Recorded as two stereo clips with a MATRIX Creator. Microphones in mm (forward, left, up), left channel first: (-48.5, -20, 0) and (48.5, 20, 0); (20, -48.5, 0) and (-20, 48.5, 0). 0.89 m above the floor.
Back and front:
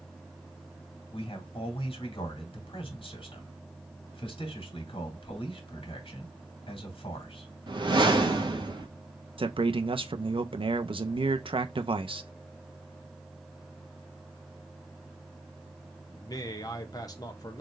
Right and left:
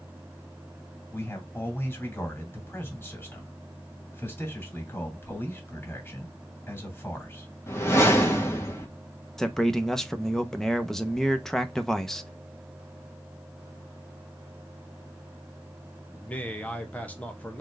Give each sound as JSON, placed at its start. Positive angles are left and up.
{"t": 1.1, "sound": "a man speaking", "azimuth_deg": -135, "distance_m": 2.5}
{"t": 7.7, "sound": "a whoosh", "azimuth_deg": -5, "distance_m": 1.7}
{"t": 9.4, "sound": "a man speaking", "azimuth_deg": 20, "distance_m": 0.6}
{"t": 16.1, "sound": "a man speaking", "azimuth_deg": -135, "distance_m": 1.1}